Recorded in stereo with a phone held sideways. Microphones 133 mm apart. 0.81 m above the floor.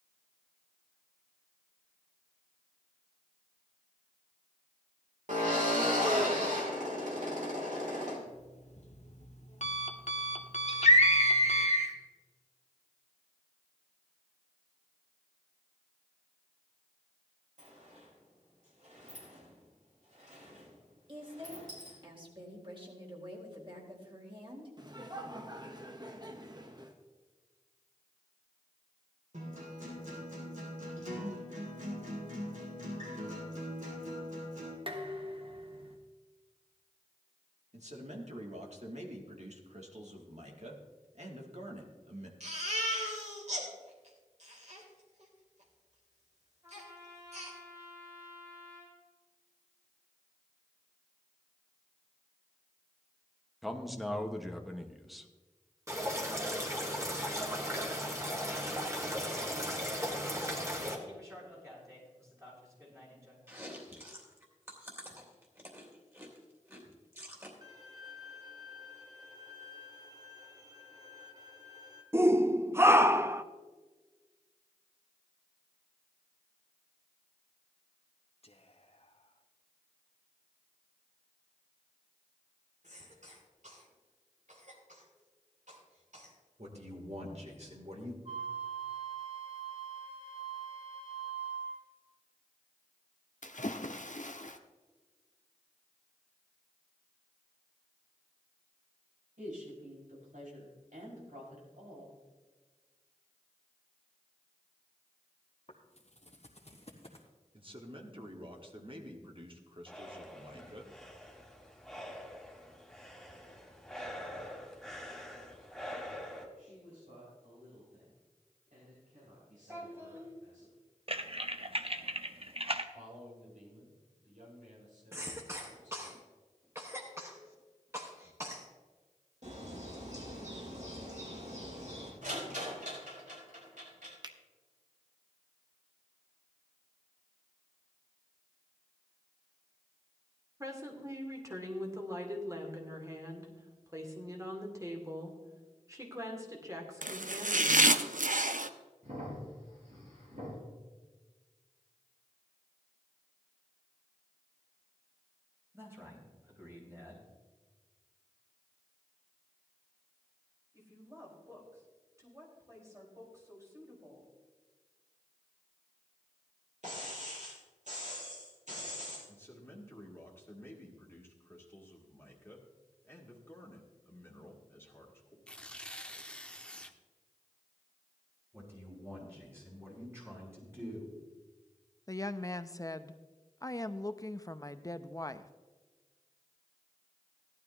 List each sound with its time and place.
5.3 s a drill: 70° right (ahead or behind), 2.5 m
8.3 s an alarm clock: 60° left (ahead or behind), 0.9 m
10.7 s a scream: 55° left (ahead or behind), 1.8 m
17.6 s a sliding door: 60° right (ahead or behind), 4 m
21.1 s a woman speaking: 40° right (ahead or behind), 3.5 m
24.8 s laughter: 30° right (ahead or behind), 0.8 m
29.3 s a guitar: 70° right (ahead or behind), 5.5 m
34.9 s dishes clattering: 40° right (ahead or behind), 1.2 m
37.7 s a man speaking: 55° right (ahead or behind), 2 m
42.4 s a baby crying: 60° right (ahead or behind), 3 m
46.6 s a trumpet: 25° right (ahead or behind), 5.5 m
53.6 s a man speaking: centre (ahead or behind), 1.1 m
55.9 s dripping: 20° right (ahead or behind), 2 m
61.1 s a man speaking: 25° right (ahead or behind), 6.5 m
63.5 s chewing: 20° right (ahead or behind), 2.5 m
67.6 s a violin: 30° right (ahead or behind), 1.3 m
72.1 s a shout: 20° right (ahead or behind), 0.6 m
78.4 s whispering: 50° left (ahead or behind), 1.0 m
82.8 s a cough: 70° right (ahead or behind), 5.5 m
86.6 s a man speaking: 55° right (ahead or behind), 2.5 m
88.2 s a flute: 45° right (ahead or behind), 2.5 m
93.4 s a splash: 70° left (ahead or behind), 0.8 m
99.4 s a woman speaking: 80° right, 5 m
105.7 s footsteps: 50° left (ahead or behind), 1.2 m; by 107.3 s 45° left (ahead or behind), 2.5 m
107.5 s a man speaking: 40° right (ahead or behind), 1.6 m
109.9 s breathing: centre (ahead or behind), 2.0 m
116.6 s a man speaking: 80° right, 5 m
119.7 s a child speaking: 15° right (ahead or behind), 4 m
121.1 s typing on a keyboard: 45° right (ahead or behind), 0.7 m
122.9 s a man speaking: 75° right (ahead or behind), 7 m
125.1 s a cough: 20° right (ahead or behind), 1.1 m
129.4 s a bird: 60° right (ahead or behind), 6 m
132.2 s a rattle: 75° right (ahead or behind), 4.5 m
134.2 s a finger snap: 35° right (ahead or behind), 0.9 m
140.6 s a woman speaking: 25° right (ahead or behind), 2 m
147.0 s chopping: 75° right (ahead or behind), 0.6 m
149.0 s a crack: 65° right (ahead or behind), 6.5 m
155.7 s a man speaking: 20° right (ahead or behind), 4 m
160.7 s a woman speaking: 25° right (ahead or behind), 4.5 m
166.8 s breaking glass: 65° right (ahead or behind), 5 m
169.3 s a man speaking: 15° left (ahead or behind), 2 m
175.5 s tearing paper: 5° left (ahead or behind), 0.7 m
178.5 s a man speaking: 20° right (ahead or behind), 5 m
182.1 s a woman speaking: 25° left (ahead or behind), 0.5 m